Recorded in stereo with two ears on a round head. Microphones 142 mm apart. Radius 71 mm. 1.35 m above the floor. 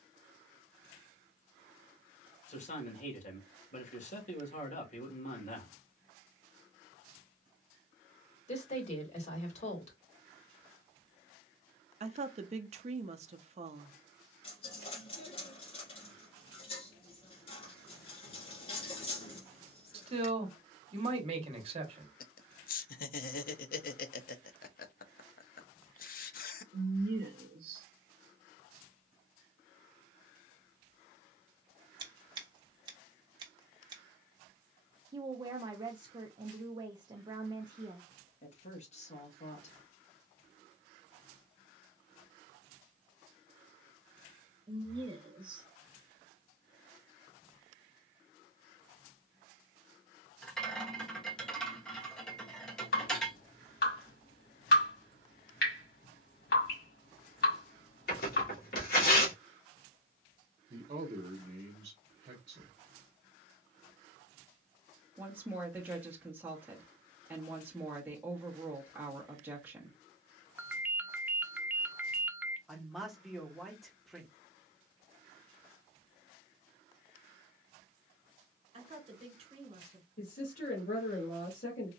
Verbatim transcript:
So Simon hated him, but if Giuseppe was hard up, he wouldn't mind that. This they did as I have told. I thought the big tree must have fallen. Still, you might make an exception. Yes. He will wear my red skirt and blue waist and brown mantilla. At first, Saul thought. Yes. The other name's Hexel. Once more the judges consulted, and once more they overruled our objection. I must be a white prince. I thought the big tree must have... His sister and brother-in-law seconded.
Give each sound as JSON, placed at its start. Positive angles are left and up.
{"t": 2.5, "sound": "a man speaking", "side_deg": 50, "distance_m": 1.7}
{"t": 8.5, "sound": "a woman speaking", "side_deg": 45, "distance_m": 2.0}
{"t": 12.0, "sound": "a woman speaking", "side_deg": -45, "distance_m": 0.5}
{"t": 14.4, "sound": "a dropped coin", "side_deg": 40, "distance_m": 1.7}
{"t": 19.9, "sound": "a man speaking", "side_deg": -40, "distance_m": 1.2}
{"t": 22.2, "sound": "laughter", "side_deg": 60, "distance_m": 0.7}
{"t": 26.7, "sound": "a woman speaking", "side_deg": -60, "distance_m": 0.7}
{"t": 32.0, "sound": "scissors", "side_deg": -30, "distance_m": 1.1}
{"t": 35.1, "sound": "a woman speaking", "side_deg": -25, "distance_m": 0.5}
{"t": 38.4, "sound": "a woman speaking", "side_deg": 45, "distance_m": 1.5}
{"t": 44.7, "sound": "a woman speaking", "side_deg": -30, "distance_m": 1.0}
{"t": 50.4, "sound": "a rattle", "side_deg": 5, "distance_m": 1.0}
{"t": 52.9, "sound": "dripping", "side_deg": 70, "distance_m": 3.0}
{"t": 58.1, "sound": "tearing paper", "side_deg": 70, "distance_m": 2.0}
{"t": 60.7, "sound": "a man speaking", "side_deg": -45, "distance_m": 1.0}
{"t": 65.2, "sound": "a woman speaking", "side_deg": -10, "distance_m": 1.1}
{"t": 70.6, "sound": "a ringtone", "side_deg": -10, "distance_m": 0.6}
{"t": 72.7, "sound": "a man speaking", "side_deg": 0, "distance_m": 1.3}
{"t": 78.7, "sound": "a woman speaking", "side_deg": -40, "distance_m": 1.6}
{"t": 80.2, "sound": "a woman speaking", "side_deg": 50, "distance_m": 2.0}